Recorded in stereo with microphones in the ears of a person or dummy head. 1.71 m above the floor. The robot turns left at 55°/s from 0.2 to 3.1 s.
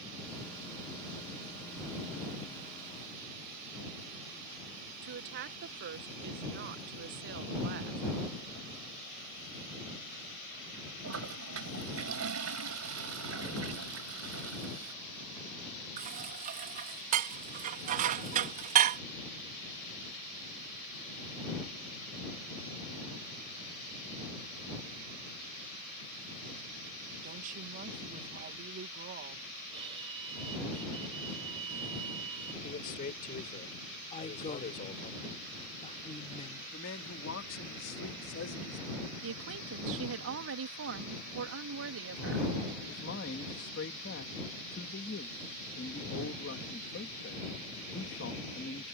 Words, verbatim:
To attack the first is not to assail the last. Don't you monkey with my Lulu girl. He went straight to his room. I go. His old home. The man who walks in his sleep says it is mine. The acquaintance she had already formed were unworthy of her. His mind strayed back to the youth in the old Russian plate bed who sought an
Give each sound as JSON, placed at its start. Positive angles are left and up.
{"t": 5.0, "sound": "a woman speaking", "side_deg": -60}
{"t": 11.0, "sound": "a toilet flushing", "side_deg": -90}
{"t": 16.0, "sound": "dishes clattering", "side_deg": -45}
{"t": 27.2, "sound": "a woman speaking", "side_deg": -45}
{"t": 29.7, "sound": "a violin", "side_deg": -30}
{"t": 32.6, "sound": "a man speaking", "side_deg": 45}
{"t": 34.1, "sound": "a woman speaking", "side_deg": 35}
{"t": 36.7, "sound": "a man speaking", "side_deg": 80}
{"t": 39.2, "sound": "a woman speaking", "side_deg": -70}
{"t": 42.9, "sound": "a man speaking", "side_deg": 60}